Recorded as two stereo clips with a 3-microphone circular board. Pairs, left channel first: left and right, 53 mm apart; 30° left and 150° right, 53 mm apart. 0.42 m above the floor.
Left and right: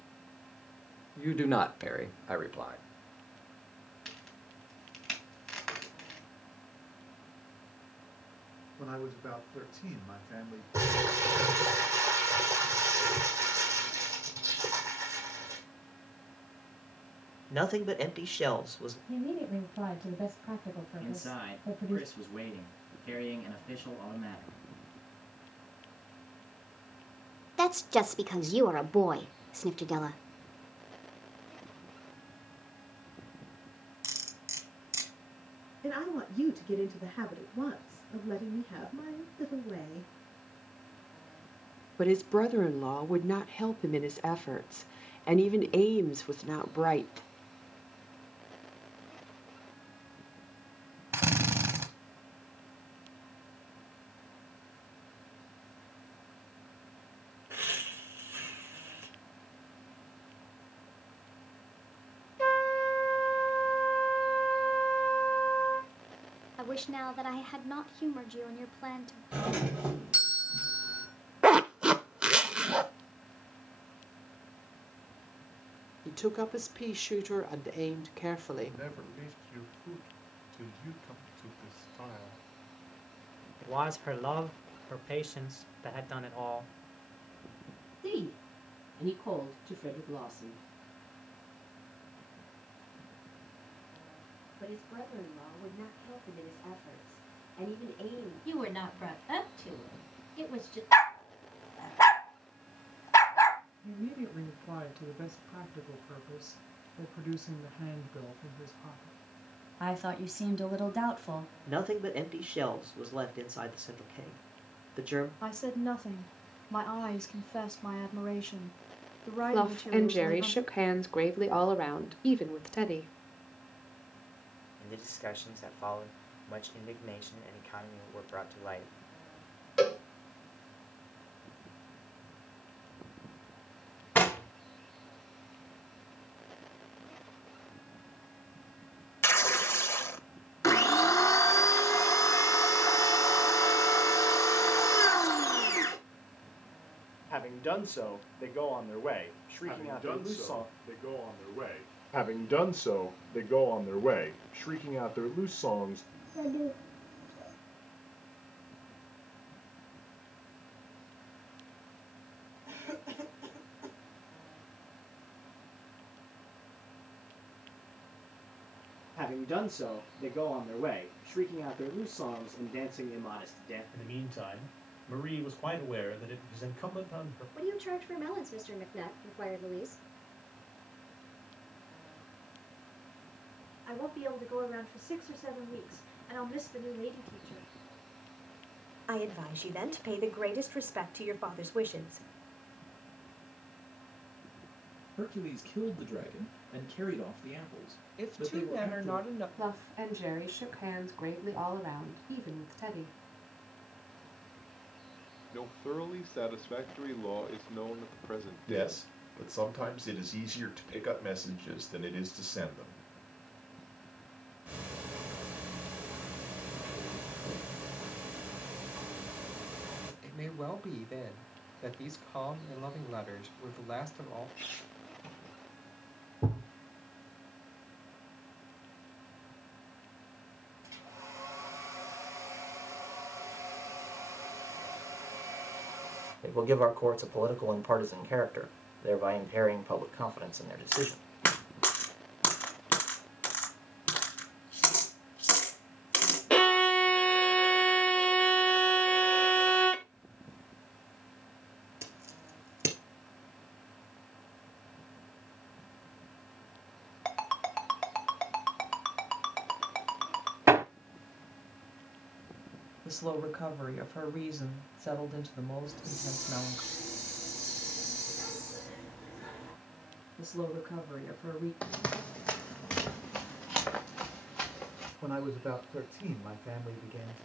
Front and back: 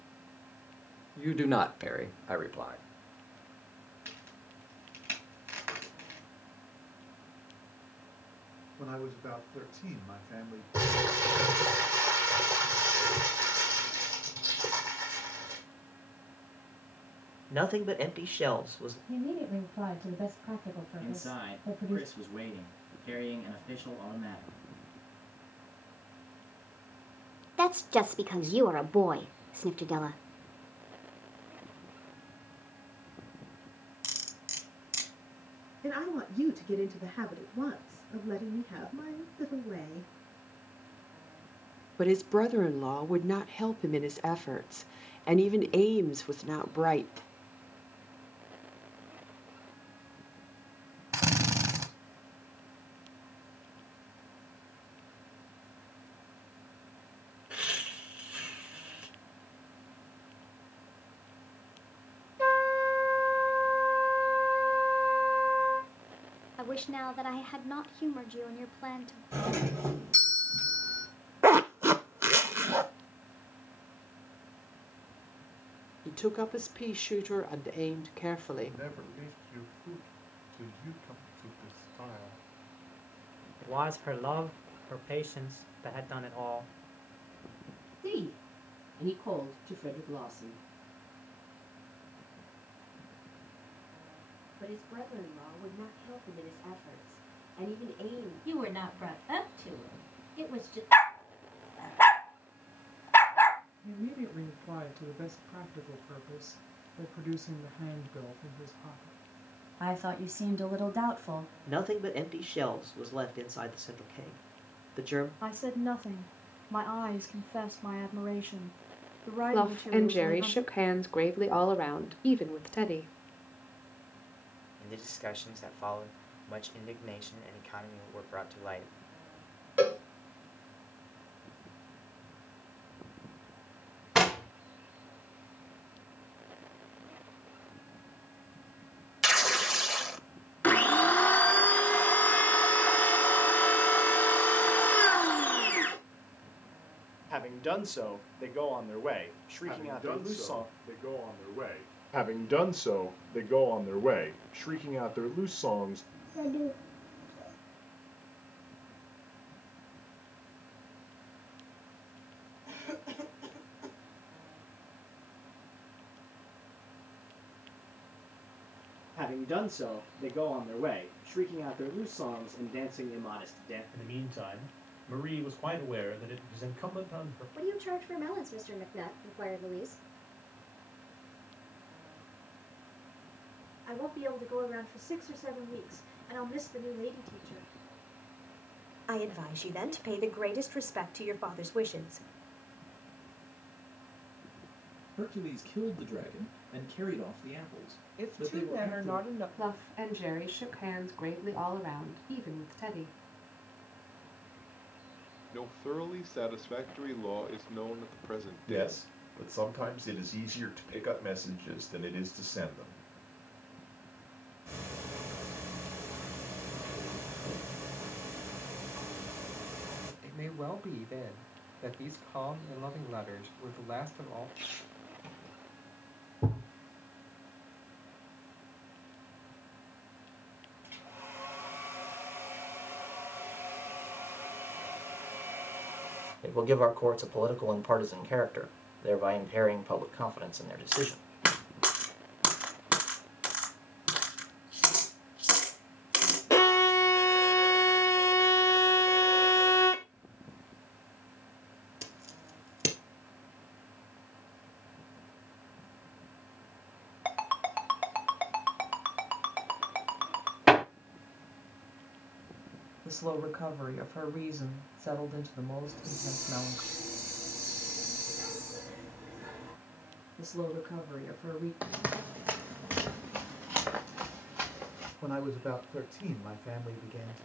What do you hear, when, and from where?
1.2 s a man speaking: 80° left, 0.9 m; by 2.8 s 135° right, 1.2 m
4.0 s a crack: 170° left, 2.5 m
8.8 s a man speaking: 170° right, 5.5 m
10.7 s crumpling: 120° right, 2.5 m
17.5 s a man speaking: 170° left, 1.5 m
19.1 s a woman speaking: 170° right, 2 m
21.0 s a man speaking: 175° left, 5 m
27.6 s a woman speaking: 175° right, 0.9 m
34.0 s cutlery clinking: 115° right, 1.8 m
35.8 s a woman speaking: straight behind, 4.5 m
42.0 s a woman speaking: 90° left, 0.7 m
47.2 s tapping: 175° right, 4 m
51.1 s a drill: 130° right, 1.1 m
57.5 s laughter: 95° right, 2 m
62.4 s a trumpet: 165° left, 3 m
66.6 s a woman speaking: 25° left, 0.7 m
69.3 s a doorbell: 160° right, 2.5 m
71.4 s a zipper: 160° right, 0.7 m
76.0 s a woman speaking: straight ahead, 0.8 m
78.7 s a man speaking: 170° right, 1.9 m
83.6 s a man speaking: 170° right, 1.1 m
88.0 s a woman speaking: 175° right, 3.5 m
94.6 s a woman speaking: 155° left, 4.5 m
98.5 s a woman speaking: 160° left, 3 m
100.9 s a dog barking: 75° left, 0.9 m
103.8 s a woman speaking: 165° right, 4 m
109.8 s a woman speaking: straight behind, 2 m
111.7 s a man speaking: 120° right, 0.9 m
115.4 s a woman speaking: 165° left, 1.5 m
119.5 s a woman speaking: 35° left, 0.9 m
124.8 s a man speaking: 100° left, 1.4 m
129.8 s a cowbell: 175° left, 1.9 m
134.2 s knocking: 130° left, 1.5 m
139.2 s tearing paper: 125° left, 0.6 m
140.6 s a blender: 85° left, 0.8 m
147.3 s a man speaking: 120° left, 1.2 m
149.7 s a man speaking: straight behind, 5 m
152.1 s a man speaking: 125° left, 0.9 m
156.1 s a child speaking: 110° right, 3.5 m
162.7 s a cough: 130° right, 3.5 m
169.2 s a man speaking: straight behind, 4 m
173.9 s a man speaking: 155° left, 2 m
177.6 s a woman speaking: 175° right, 5.5 m
183.9 s a woman speaking: 165° right, 5 m
189.1 s a woman speaking: 130° right, 1.3 m
195.2 s a man speaking: 170° right, 4.5 m
198.2 s a woman speaking: 175° right, 1.6 m
199.6 s a woman speaking: 110° right, 2.5 m
205.5 s a man speaking: 90° left, 1.0 m
208.7 s a man speaking: 165° right, 1.8 m
214.7 s ticking: 150° right, 2.0 m
220.2 s a man speaking: 170° left, 1.9 m
224.6 s a squeak: 150° left, 4.5 m
226.4 s a thud: 130° right, 3 m
230.8 s a hair dryer: 105° right, 3.5 m
236.4 s a man speaking: 115° right, 1.5 m
240.9 s a dropped coin: 145° left, 1.9 m
246.5 s a violin: 25° left, 0.5 m
252.0 s scissors: 125° right, 1.9 m
257.2 s a ringtone: 160° left, 1.3 m
260.7 s hammering: 65° right, 0.5 m
263.1 s a woman speaking: 175° right, 2.5 m
265.8 s a hiss: 165° left, 4 m
270.4 s a woman speaking: 160° right, 4.5 m
271.8 s running footsteps: 150° left, 0.9 m; by 275.1 s 160° left, 2.5 m
275.2 s a man speaking: 110° right, 1.5 m